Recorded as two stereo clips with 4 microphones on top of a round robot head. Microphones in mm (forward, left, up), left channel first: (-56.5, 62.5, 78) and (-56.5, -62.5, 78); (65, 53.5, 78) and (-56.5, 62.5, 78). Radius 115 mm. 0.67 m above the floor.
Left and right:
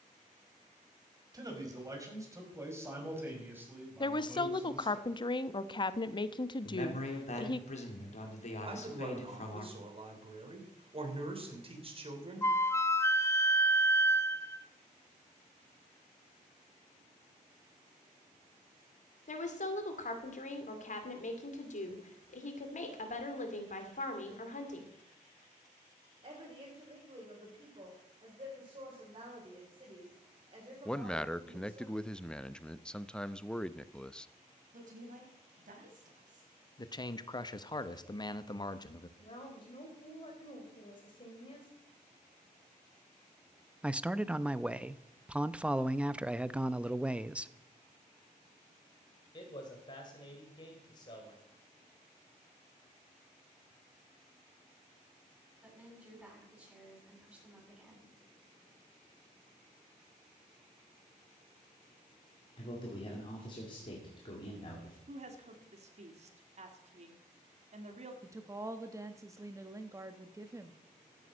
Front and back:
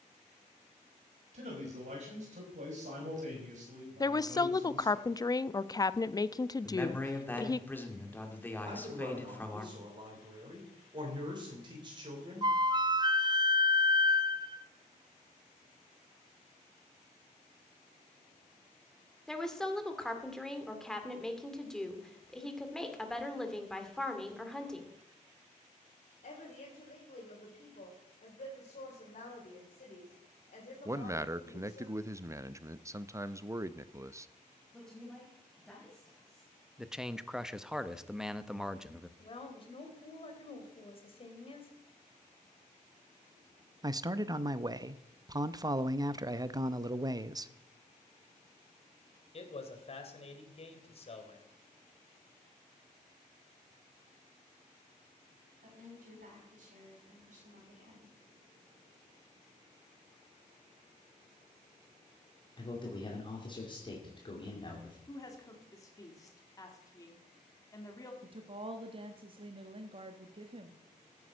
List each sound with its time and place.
1.3 s a man speaking: 150° right, 5.5 m; by 5.0 s 175° right, 5.5 m
4.0 s a woman speaking: 50° left, 0.7 m
6.6 s a man speaking: 70° left, 2.5 m
8.7 s a man speaking: 130° right, 3.5 m
12.4 s a flute: 145° left, 0.8 m
19.3 s a woman speaking: 80° left, 2.5 m
26.2 s a woman speaking: 35° right, 3.5 m
30.9 s a man speaking: 165° left, 0.6 m
34.7 s a woman speaking: 90° right, 4.5 m
36.8 s a man speaking: 95° left, 1.0 m
39.2 s a woman speaking: 35° left, 3.5 m
43.8 s a man speaking: 165° right, 0.7 m
49.3 s a man speaking: 30° left, 3 m
55.6 s a woman speaking: 170° right, 7.5 m
62.6 s a man speaking: 40° left, 2.5 m
65.1 s a woman speaking: 65° right, 2 m
68.2 s a woman speaking: 155° right, 1.0 m